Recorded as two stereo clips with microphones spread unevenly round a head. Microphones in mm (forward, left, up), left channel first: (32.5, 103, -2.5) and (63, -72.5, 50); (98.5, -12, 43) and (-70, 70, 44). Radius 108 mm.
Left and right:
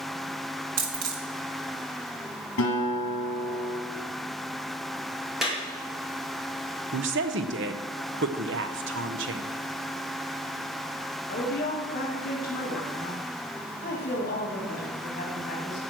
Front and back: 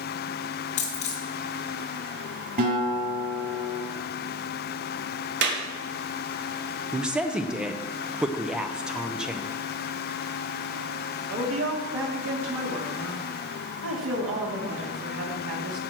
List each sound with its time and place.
0.8 s a dropped coin: 80° right, 2 m
2.6 s a guitar: 120° left, 5.5 m
5.4 s a clap: 170° right, 2 m
6.9 s a woman speaking: 120° right, 0.9 m
11.3 s a woman speaking: 155° left, 3.5 m